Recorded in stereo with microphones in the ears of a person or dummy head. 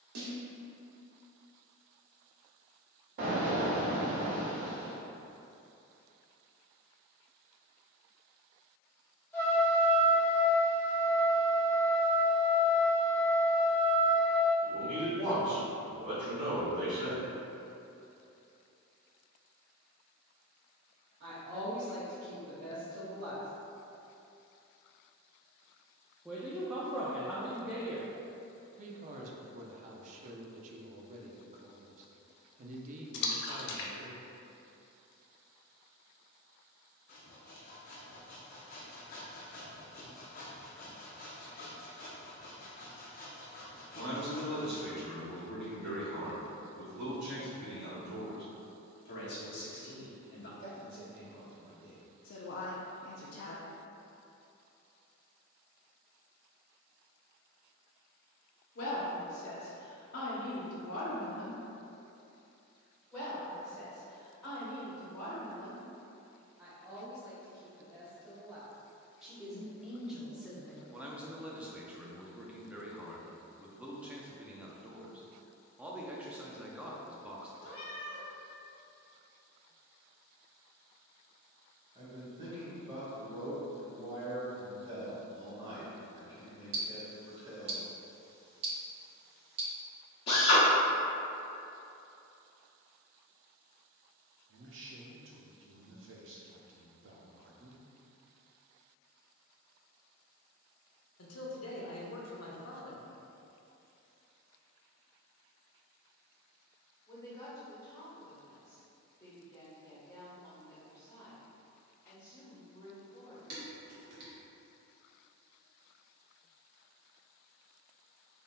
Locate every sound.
0.1 s a snare drum: 80° right, 1.2 m
3.2 s an explosion: 50° right (ahead or behind), 0.6 m
9.3 s a trumpet: 10° left (ahead or behind), 0.7 m
14.6 s a man speaking: 35° right (ahead or behind), 1.9 m
21.2 s a woman speaking: 75° right (ahead or behind), 1.7 m
26.2 s a man speaking: 10° right (ahead or behind), 0.5 m
28.8 s a man speaking: 45° right (ahead or behind), 0.6 m
33.1 s a splash: 60° left (ahead or behind), 0.7 m
37.1 s sawing: 50° left (ahead or behind), 0.6 m
43.9 s a man speaking: 55° right (ahead or behind), 1.7 m
49.0 s a man speaking: 55° left (ahead or behind), 1.1 m
50.6 s a man speaking: 55° right (ahead or behind), 1.9 m
52.2 s a woman speaking: 55° left (ahead or behind), 0.5 m
58.8 s a woman speaking: 65° left (ahead or behind), 0.9 m
63.1 s a woman speaking: 5° left (ahead or behind), 1.5 m
66.6 s a woman speaking: 15° right (ahead or behind), 1.7 m
69.2 s a woman speaking: 5° right (ahead or behind), 1.3 m
70.9 s a man speaking: 5° right (ahead or behind), 0.5 m
77.6 s a cat meowing: 55° left (ahead or behind), 1.1 m
82.0 s a man speaking: 30° right (ahead or behind), 0.9 m
86.7 s ticking: 35° right (ahead or behind), 0.7 m
90.3 s a drill: 35° left (ahead or behind), 1.1 m
94.5 s a man speaking: 55° right (ahead or behind), 0.5 m
101.2 s a man speaking: 80° left, 0.9 m
107.1 s a woman speaking: 20° left (ahead or behind), 1.2 m
113.5 s dishes clattering: 50° right (ahead or behind), 1.0 m